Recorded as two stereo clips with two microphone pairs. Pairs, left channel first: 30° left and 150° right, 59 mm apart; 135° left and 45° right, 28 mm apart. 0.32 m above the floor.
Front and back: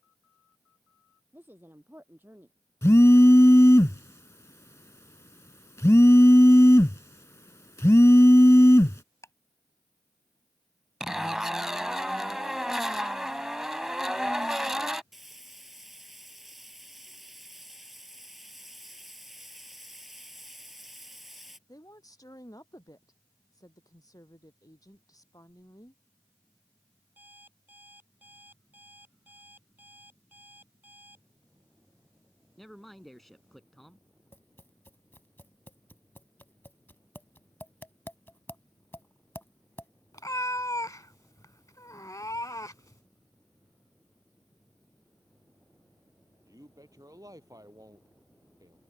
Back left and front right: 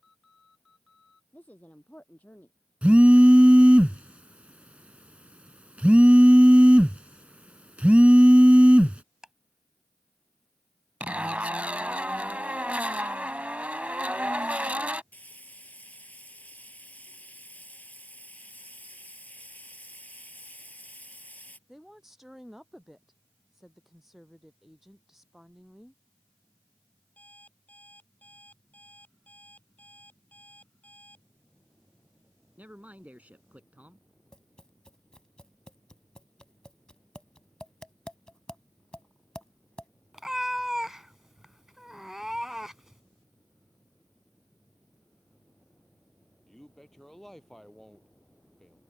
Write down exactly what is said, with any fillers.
This is an important journey. They want stirring up a bit, said the conservative agent despondingly. Never mind, airship, clicked Tom. You bet your life I won't, failed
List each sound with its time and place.
1.3 s a woman speaking: 150° left
2.8 s a phone buzzing: 10° right
9.2 s ticking: 20° left
11.0 s a zipper: 70° right
15.1 s frying: 120° left
21.7 s a woman speaking: 30° left
27.2 s an alarm clock: 150° left
32.6 s a man speaking: 60° right
34.3 s tapping: 75° left
40.1 s a cat meowing: 30° left
46.5 s a man speaking: 145° right